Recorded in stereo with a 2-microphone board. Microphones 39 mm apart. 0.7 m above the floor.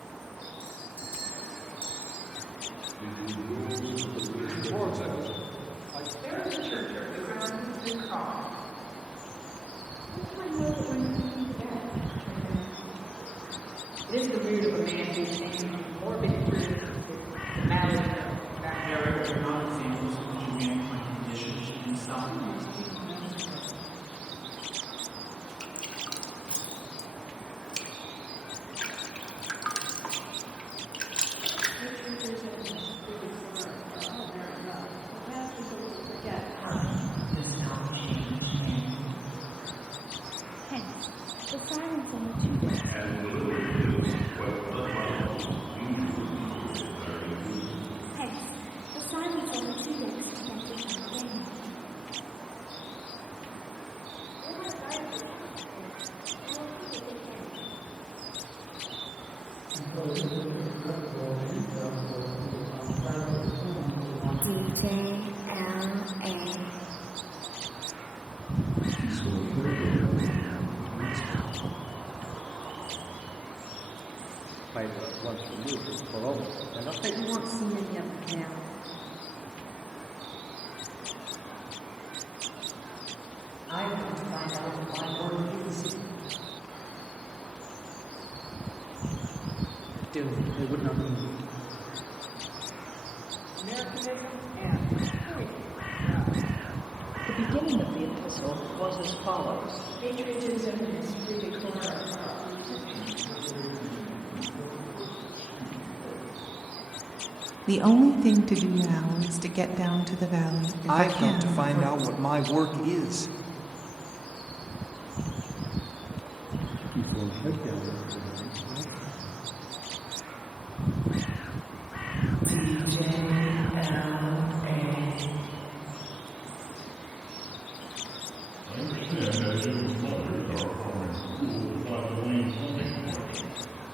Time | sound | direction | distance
0.6 | a clink | 45° left (ahead or behind) | 5.5 m
3.0 | a man speaking | 30° right (ahead or behind) | 2.5 m
4.4 | a man speaking | 15° left (ahead or behind) | 1.5 m
6.2 | a woman speaking | 10° right (ahead or behind) | 4 m
10.1 | a woman speaking | 30° right (ahead or behind) | 2 m
14.1 | a woman speaking | 40° right (ahead or behind) | 1.7 m
18.8 | a woman speaking | 10° left (ahead or behind) | 5 m
22.3 | a woman speaking | 10° left (ahead or behind) | 1.3 m
25.6 | dripping | 20° left (ahead or behind) | 0.8 m
31.8 | a woman speaking | 15° left (ahead or behind) | 1.6 m
36.5 | a woman speaking | 65° right (ahead or behind) | 3.5 m
40.7 | a woman speaking | 35° left (ahead or behind) | 0.9 m
42.9 | a man speaking | 60° left (ahead or behind) | 5.5 m
48.1 | a woman speaking | 55° right (ahead or behind) | 1.7 m
54.4 | a woman speaking | 60° left (ahead or behind) | 2.5 m
59.7 | a man speaking | 45° left (ahead or behind) | 5.5 m
64.4 | a woman speaking | 55° right (ahead or behind) | 0.8 m
68.9 | a man speaking | centre (ahead or behind) | 5 m
74.7 | a man speaking | 45° right (ahead or behind) | 1.0 m
77.0 | a woman speaking | 15° left (ahead or behind) | 0.8 m
83.7 | a man speaking | 15° left (ahead or behind) | 4.5 m
90.1 | a man speaking | 15° right (ahead or behind) | 1.1 m
93.5 | a woman speaking | 55° right (ahead or behind) | 1.4 m
97.3 | a woman speaking | 25° right (ahead or behind) | 1.1 m
100.0 | a woman speaking | centre (ahead or behind) | 3 m
102.4 | a man speaking | 60° left (ahead or behind) | 4.5 m
107.7 | a woman speaking | 10° left (ahead or behind) | 0.6 m
110.9 | a man speaking | 5° right (ahead or behind) | 0.7 m
116.8 | a man speaking | 45° right (ahead or behind) | 1.0 m
122.4 | a woman speaking | 55° left (ahead or behind) | 3.5 m
128.7 | a man speaking | 40° left (ahead or behind) | 3.5 m